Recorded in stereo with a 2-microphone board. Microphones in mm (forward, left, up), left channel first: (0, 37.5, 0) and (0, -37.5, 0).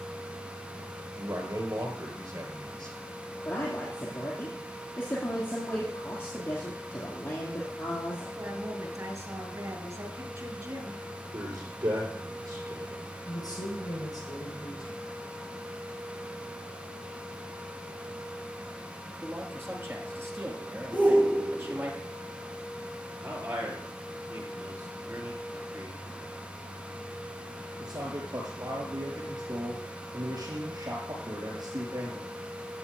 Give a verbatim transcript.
You are no longer his enemies. What I'd like to pray is to find some way to cross the desert to the land of promise. That woman I saw that is that picture of Jim. There's death in the story. And see when it's dangerous. He left her some chance to steal from her, but she might. How iron equals really free. The saga clutched wildly at the control, and the machine shot upward at a steep angle.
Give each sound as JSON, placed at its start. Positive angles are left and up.
{"t": 1.2, "sound": "a man speaking", "side_deg": -55, "distance_m": 2.5}
{"t": 3.5, "sound": "a man speaking", "side_deg": 30, "distance_m": 2.5}
{"t": 8.4, "sound": "a woman speaking", "side_deg": -45, "distance_m": 2.5}
{"t": 11.3, "sound": "a man speaking", "side_deg": -70, "distance_m": 5.5}
{"t": 13.3, "sound": "a man speaking", "side_deg": 55, "distance_m": 4.5}
{"t": 19.2, "sound": "a man speaking", "side_deg": -35, "distance_m": 2.5}
{"t": 20.9, "sound": "a shout", "side_deg": -20, "distance_m": 3.0}
{"t": 23.2, "sound": "a man speaking", "side_deg": -45, "distance_m": 3.0}
{"t": 27.8, "sound": "a man speaking", "side_deg": -65, "distance_m": 5.0}